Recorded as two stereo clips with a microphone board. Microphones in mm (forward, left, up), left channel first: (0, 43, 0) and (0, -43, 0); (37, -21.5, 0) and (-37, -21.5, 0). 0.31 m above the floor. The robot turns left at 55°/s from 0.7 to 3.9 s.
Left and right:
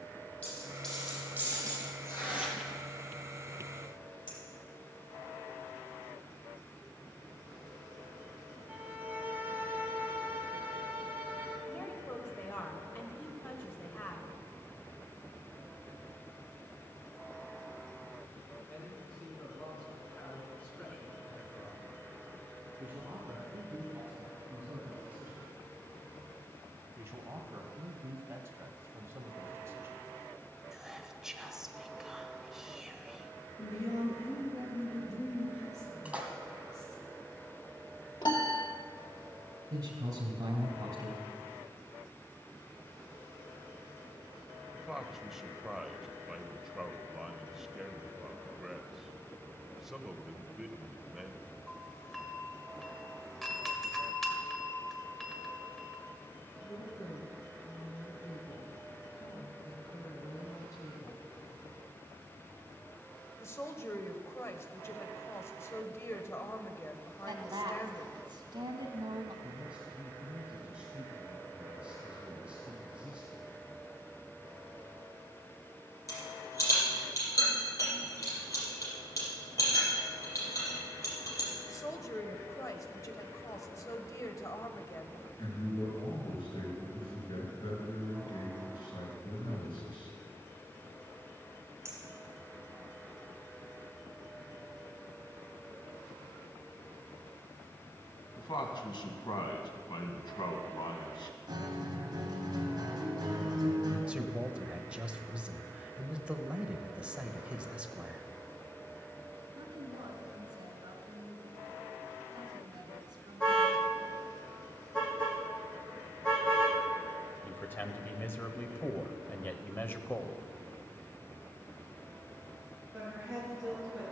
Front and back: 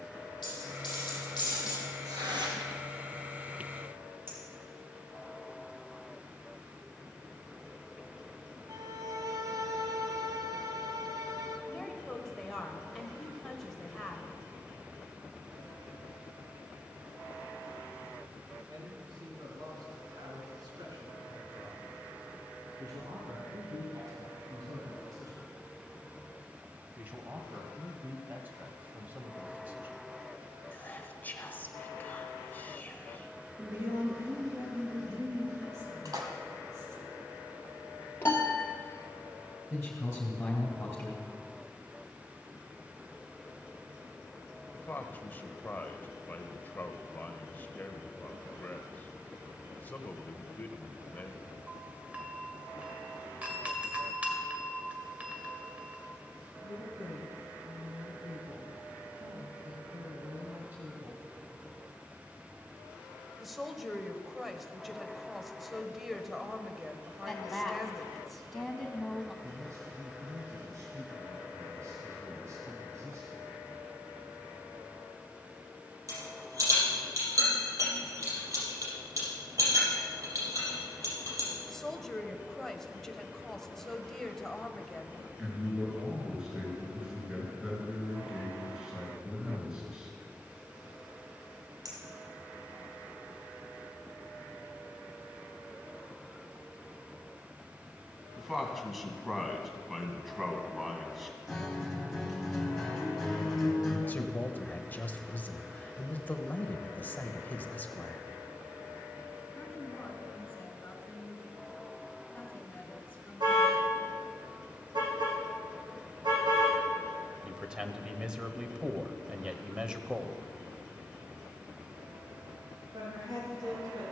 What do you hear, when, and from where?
0.4 s a dropped coin: 15° left, 6.5 m; by 1.8 s 50° right, 6.5 m
2.0 s tearing paper: 145° right, 3 m; by 2.8 s 170° left, 3 m
4.3 s a clink: 120° left, 5 m
8.7 s a violin: 155° right, 1.4 m
11.7 s a woman speaking: 80° left, 1.1 m
18.7 s a man speaking: 160° left, 4 m
22.8 s a man speaking: 155° right, 2.5 m
26.9 s a man speaking: 130° right, 1.6 m
30.7 s whispering: 15° right, 0.9 m
33.6 s a woman speaking: 135° left, 4.5 m
36.0 s a splash: 165° right, 2.0 m
38.2 s a piano: 60° left, 1.8 m
39.7 s a man speaking: 70° right, 2.5 m
44.7 s a man speaking: 10° right, 0.9 m
51.7 s a doorbell: 170° left, 1.7 m
56.6 s a woman speaking: 125° left, 1.5 m
63.4 s a woman speaking: 90° left, 1.2 m
67.3 s a woman speaking: 85° right, 2 m
69.4 s a man speaking: 165° right, 1.7 m
76.1 s a rattle: 140° left, 6 m
81.7 s a woman speaking: 80° left, 1.1 m
85.4 s a man speaking: 100° left, 4.5 m
91.8 s a clink: 150° right, 4.5 m
98.4 s a man speaking: 90° left, 2 m
101.5 s a guitar: 85° right, 2.5 m
104.1 s a man speaking: 30° right, 0.9 m
109.5 s a woman speaking: 70° right, 2.5 m
113.4 s a car horn: 165° left, 6.5 m
117.4 s a man speaking: 115° left, 1.0 m
122.9 s a woman speaking: 170° right, 5 m